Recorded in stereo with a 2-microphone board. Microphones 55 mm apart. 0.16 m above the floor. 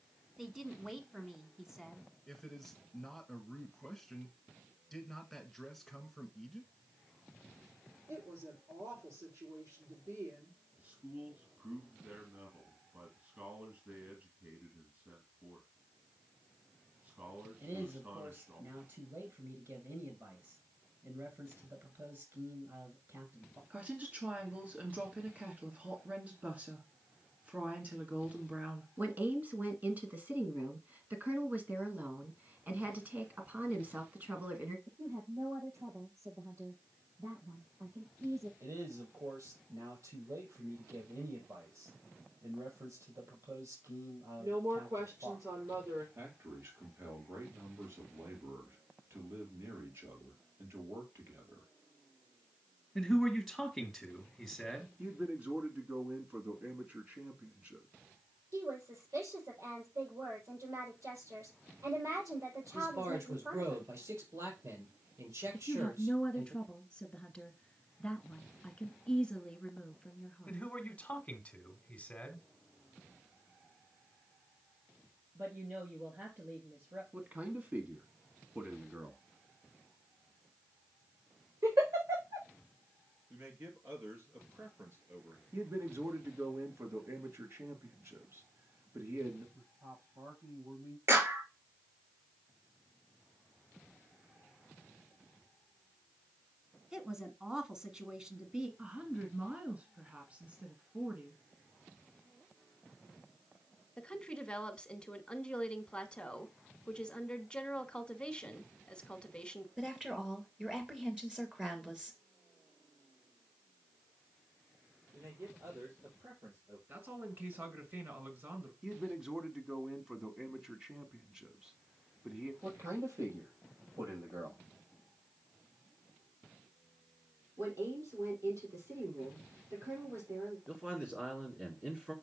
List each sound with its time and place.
0.4 s a woman speaking: 5° right (ahead or behind), 1.3 m
2.3 s a man speaking: 5° left (ahead or behind), 1.6 m
8.1 s a woman speaking: 75° right (ahead or behind), 6 m
10.8 s a man speaking: 35° right (ahead or behind), 2 m
17.6 s a man speaking: 55° right (ahead or behind), 2.5 m
23.7 s a woman speaking: 30° right (ahead or behind), 2 m
29.0 s a woman speaking: 35° right (ahead or behind), 1.9 m
34.9 s a woman speaking: 65° right (ahead or behind), 5 m
38.6 s a man speaking: 75° right (ahead or behind), 4.5 m
44.4 s a woman speaking: 75° right (ahead or behind), 5 m
46.1 s a man speaking: 60° right (ahead or behind), 4 m
53.0 s a man speaking: centre (ahead or behind), 2.5 m
55.0 s a man speaking: 30° right (ahead or behind), 1.9 m
58.5 s a woman speaking: 75° right (ahead or behind), 5 m
62.7 s a man speaking: 70° right (ahead or behind), 3.5 m
65.5 s a woman speaking: 15° left (ahead or behind), 1.9 m
70.5 s a man speaking: 25° left (ahead or behind), 1.3 m
75.3 s a woman speaking: 45° right (ahead or behind), 2.5 m
77.1 s a man speaking: 30° right (ahead or behind), 1.2 m
81.6 s a giggle: 85° right, 3.5 m
83.3 s a man speaking: 50° right (ahead or behind), 2.5 m
85.5 s a man speaking: 55° right (ahead or behind), 1.9 m
89.5 s a man speaking: 65° right (ahead or behind), 6 m
91.1 s a clap: 55° right (ahead or behind), 3 m
96.9 s a woman speaking: 15° right (ahead or behind), 1.6 m
98.8 s a woman speaking: 25° right (ahead or behind), 1.5 m
104.0 s a woman speaking: 20° left (ahead or behind), 1.1 m
109.8 s a woman speaking: 10° right (ahead or behind), 2.5 m
115.1 s a man speaking: 70° right (ahead or behind), 4 m
116.9 s a man speaking: 40° right (ahead or behind), 2 m
118.8 s a man speaking: 15° right (ahead or behind), 1.0 m
122.6 s a man speaking: 75° right (ahead or behind), 5.5 m
127.6 s a woman speaking: 70° right (ahead or behind), 5.5 m
130.7 s a man speaking: 20° right (ahead or behind), 2 m